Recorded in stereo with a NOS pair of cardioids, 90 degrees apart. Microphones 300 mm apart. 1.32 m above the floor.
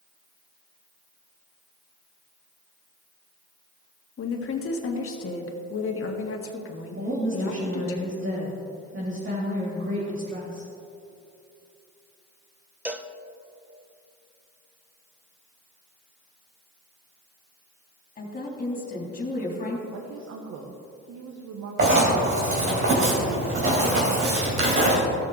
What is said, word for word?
When the princess understood whither the Argonauts were going, old Mister Shinra is dead, and his family are in great distress. At that instant, Julia Frank, like his uncle, he was remarkable.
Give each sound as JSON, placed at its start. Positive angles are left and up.
{"t": 4.2, "sound": "a woman speaking", "azimuth_deg": 45, "distance_m": 1.9}
{"t": 7.0, "sound": "a woman speaking", "azimuth_deg": -40, "distance_m": 2.5}
{"t": 12.8, "sound": "a cowbell", "azimuth_deg": -5, "distance_m": 0.6}
{"t": 18.2, "sound": "a woman speaking", "azimuth_deg": 30, "distance_m": 3.0}
{"t": 19.9, "sound": "a woman speaking", "azimuth_deg": -65, "distance_m": 1.1}
{"t": 21.8, "sound": "writing", "azimuth_deg": -45, "distance_m": 3.5}